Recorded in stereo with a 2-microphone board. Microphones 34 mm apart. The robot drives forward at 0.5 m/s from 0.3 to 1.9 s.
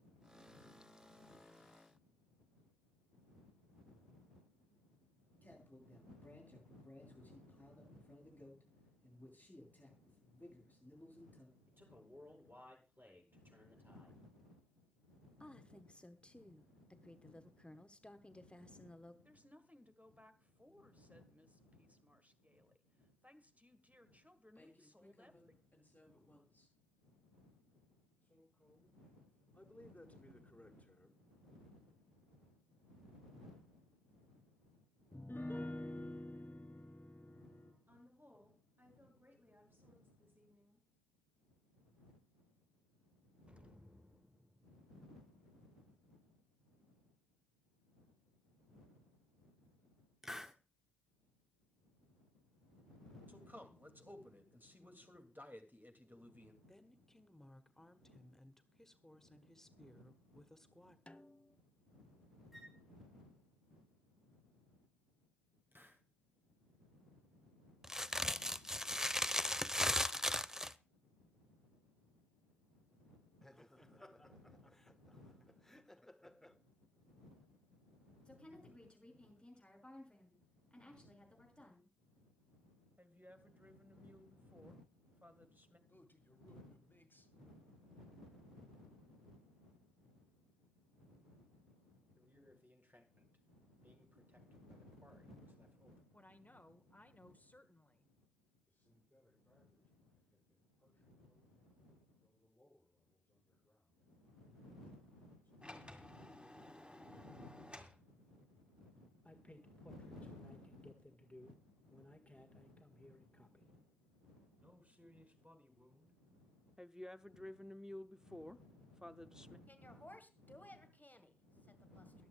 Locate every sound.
5.4 s a man speaking: 55° left (ahead or behind), 9 m
11.7 s a man speaking: 75° right (ahead or behind), 9 m
15.4 s a woman speaking: 30° left (ahead or behind), 1.1 m
19.2 s a woman speaking: 45° right (ahead or behind), 1.8 m
24.6 s a woman speaking: 55° left (ahead or behind), 9.5 m
28.2 s a man speaking: 50° left (ahead or behind), 7.5 m
29.5 s a man speaking: 45° left (ahead or behind), 1.9 m
35.1 s a piano: 85° left, 3.5 m
37.9 s a woman speaking: 75° right (ahead or behind), 8.5 m
43.5 s an explosion: 30° right (ahead or behind), 0.9 m
50.2 s a hiss: 10° right (ahead or behind), 1.1 m
53.3 s a man speaking: 60° right (ahead or behind), 2.5 m
56.6 s a woman speaking: 10° left (ahead or behind), 1.6 m
61.1 s a snare drum: 30° left (ahead or behind), 0.6 m
62.5 s a flute: centre (ahead or behind), 4 m
65.7 s a hiss: 80° right, 2.5 m
67.8 s a crack: 15° right (ahead or behind), 0.6 m
73.4 s laughter: 10° left (ahead or behind), 1.6 m
78.2 s a woman speaking: 30° left (ahead or behind), 6.5 m
83.0 s a woman speaking: 60° right (ahead or behind), 2 m
85.9 s a man speaking: 70° left (ahead or behind), 2 m
92.2 s a man speaking: 65° right (ahead or behind), 3.5 m
96.1 s a woman speaking: 55° left (ahead or behind), 1.2 m
98.7 s a man speaking: 60° left (ahead or behind), 9.5 m
105.6 s a sliding door: 35° right (ahead or behind), 2 m
109.2 s a man speaking: 40° left (ahead or behind), 1.7 m
114.6 s a man speaking: 50° right (ahead or behind), 4 m
116.8 s a woman speaking: 15° right (ahead or behind), 0.7 m
119.7 s a woman speaking: 60° left (ahead or behind), 2.0 m